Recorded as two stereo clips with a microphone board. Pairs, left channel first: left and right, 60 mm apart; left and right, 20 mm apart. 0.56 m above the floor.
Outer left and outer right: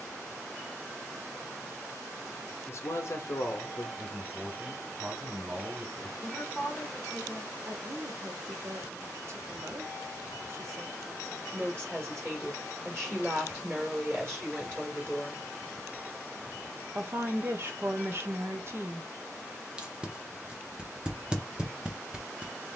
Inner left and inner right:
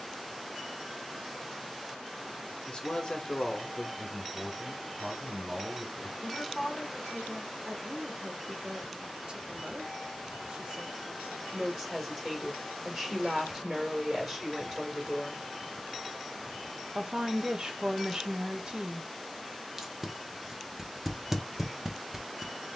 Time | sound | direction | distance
2.7 | a man speaking | 50° left (ahead or behind) | 1.1 m
4.0 | a man speaking | 25° right (ahead or behind) | 1.9 m
6.2 | a woman speaking | 10° left (ahead or behind) | 2 m
7.7 | a woman speaking | 50° right (ahead or behind) | 1.1 m
11.5 | a woman speaking | 25° right (ahead or behind) | 1.7 m
16.9 | a woman speaking | 40° right (ahead or behind) | 0.9 m
19.8 | tape being pulled | 15° right (ahead or behind) | 0.7 m